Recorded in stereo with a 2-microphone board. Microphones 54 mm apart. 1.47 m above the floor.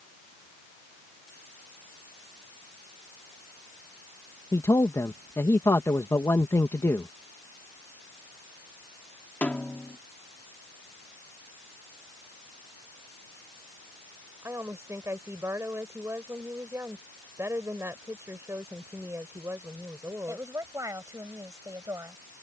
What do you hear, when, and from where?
4.5 s a man speaking: 80° left
9.4 s a snare drum: 30° left (ahead or behind)
14.4 s a woman speaking: 60° right (ahead or behind)
20.3 s a woman speaking: 85° right